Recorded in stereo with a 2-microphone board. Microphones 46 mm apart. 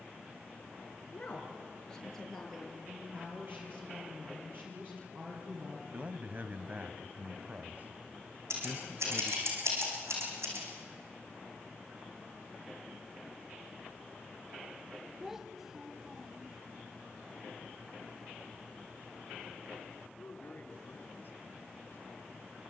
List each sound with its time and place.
1.1 s a woman speaking: 25° left (ahead or behind), 3.5 m; by 2.8 s 5° left (ahead or behind), 5 m
2.9 s a woman speaking: 45° right (ahead or behind), 6 m
5.9 s a man speaking: 35° right (ahead or behind), 1.1 m
8.5 s scissors: 75° right (ahead or behind), 7 m
15.2 s a child speaking: 10° right (ahead or behind), 0.9 m
20.2 s a man speaking: 50° left (ahead or behind), 2.5 m